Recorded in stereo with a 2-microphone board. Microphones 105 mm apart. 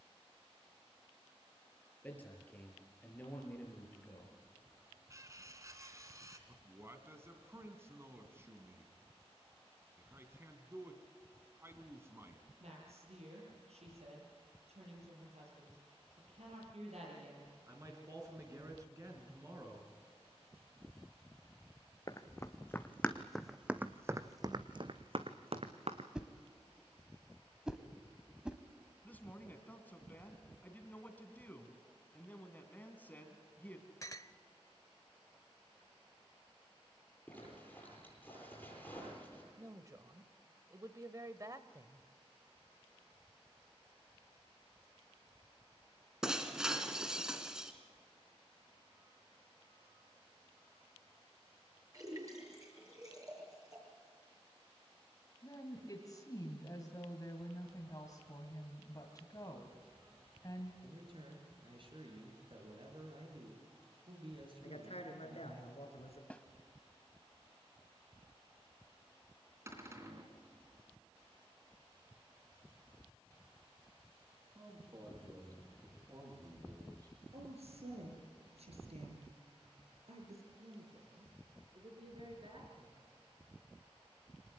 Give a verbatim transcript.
Bedtime came, and no one made a move to go. What does the prince know of shoemaking? If I can't do it, I lose my... Max, dear, she said, turning to her husband. I cannot hear that again. I might fall from the garret again tomorrow. This morning I felt so bad, I didn't know what to do. And then when that man said he had... No, John. It would be a very bad thing. Then it seemed as though there were nothing else for him but to go. And in return, I assure you that whatever I do will be as true. I got tired of right now and watching this. How far was it before you realized? Oh, sir, she stammered. I was going to. It would be a very bad thing.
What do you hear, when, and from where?
2.0 s a man speaking: 15° left (ahead or behind), 5 m
5.1 s cutlery clinking: 30° right (ahead or behind), 2 m
6.5 s a man speaking: 25° right (ahead or behind), 3 m
12.6 s a woman speaking: 80° right, 8.5 m
17.7 s a man speaking: 30° right (ahead or behind), 4 m
22.1 s running footsteps: 35° left (ahead or behind), 1.7 m; by 26.1 s 70° right (ahead or behind), 2.0 m
26.1 s a whoosh: 5° right (ahead or behind), 1.0 m
29.0 s a man speaking: 15° left (ahead or behind), 3 m
34.0 s a clink: 35° left (ahead or behind), 0.6 m
37.3 s a zipper: 15° left (ahead or behind), 9.5 m
39.6 s a woman speaking: 30° right (ahead or behind), 1.0 m
46.2 s breaking glass: 5° right (ahead or behind), 1.7 m
51.9 s a splash: 30° right (ahead or behind), 6.5 m
55.4 s a woman speaking: 35° left (ahead or behind), 2.5 m
60.8 s a man speaking: 50° right (ahead or behind), 6 m
64.6 s a man speaking: 75° left (ahead or behind), 3.5 m
66.3 s a snare drum: 15° left (ahead or behind), 0.9 m
69.7 s a cupboard door: 25° right (ahead or behind), 3 m
74.5 s a man speaking: 35° right (ahead or behind), 10 m
77.3 s a woman speaking: 75° right (ahead or behind), 6 m
80.6 s a woman speaking: 55° right (ahead or behind), 4.5 m